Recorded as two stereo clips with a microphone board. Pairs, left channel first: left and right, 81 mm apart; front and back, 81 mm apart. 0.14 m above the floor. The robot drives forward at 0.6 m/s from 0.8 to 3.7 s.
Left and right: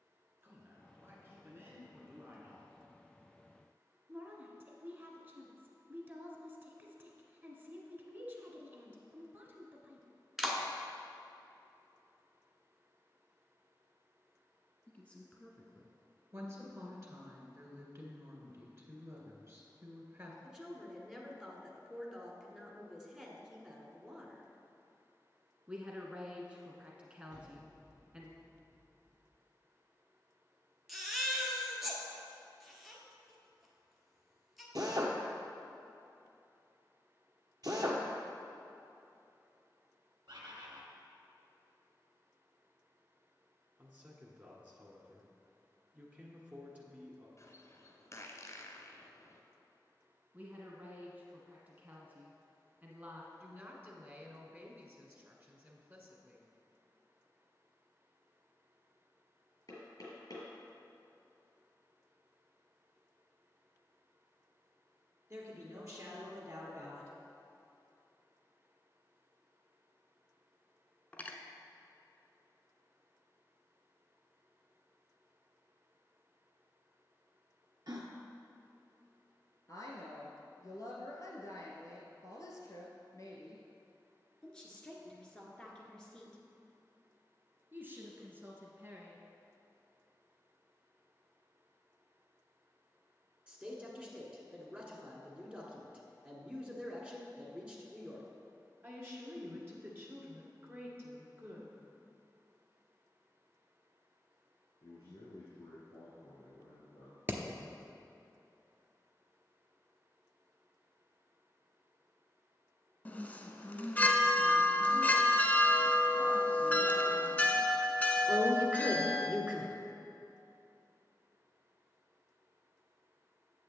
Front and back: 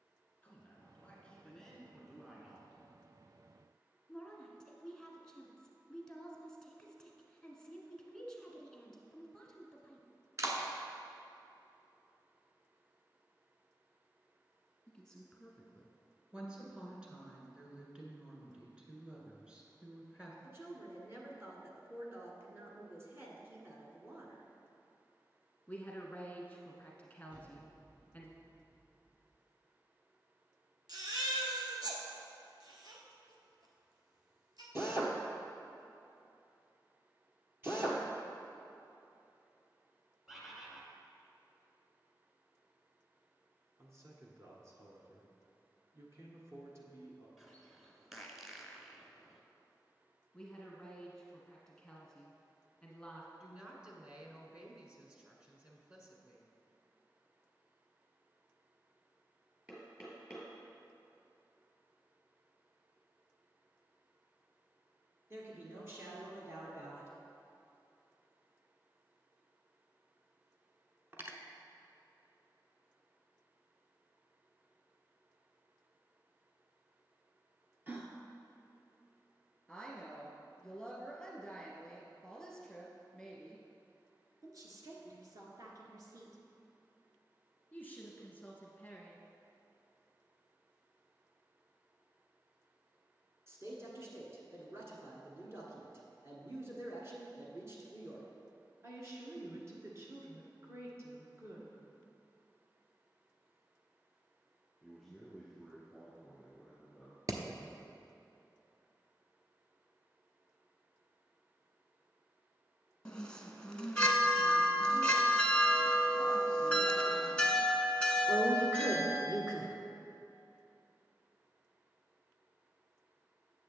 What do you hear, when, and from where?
0.4 s a man speaking: 55° right, 1.9 m; by 2.8 s 115° right, 1.8 m
4.1 s a woman speaking: 70° right, 1.2 m
10.4 s a clap: 175° right, 1.1 m
14.9 s a man speaking: 60° left, 1.3 m
16.3 s a woman speaking: 110° right, 1.6 m
20.4 s a woman speaking: 165° right, 1.4 m
25.7 s a woman speaking: 35° right, 1.1 m
27.3 s an explosion: 170° right, 2.5 m
30.9 s a baby crying: straight behind, 1.3 m
34.8 s a drill: 125° right, 1.2 m
40.3 s a bird: 95° right, 1.7 m
43.8 s a man speaking: 150° right, 1.5 m
47.4 s a bird: 95° left, 1.0 m
50.3 s a woman speaking: 70° right, 1.3 m
53.4 s a woman speaking: 115° right, 1.2 m
59.7 s knocking: 105° left, 2.5 m
65.3 s a man speaking: 130° right, 2.5 m
71.1 s cutlery clinking: 140° left, 0.7 m
77.9 s a gasp: 120° right, 0.9 m
79.7 s a woman speaking: 85° left, 1.9 m
84.4 s a woman speaking: 170° left, 1.6 m
87.7 s a woman speaking: 60° right, 1.5 m
93.5 s a man speaking: 155° right, 1.5 m
98.8 s a woman speaking: 140° right, 1.8 m
104.8 s a man speaking: 95° left, 2.5 m
107.3 s hammering: 150° right, 0.8 m
113.0 s a chime: 55° left, 0.6 m
118.3 s a woman speaking: 150° right, 1.3 m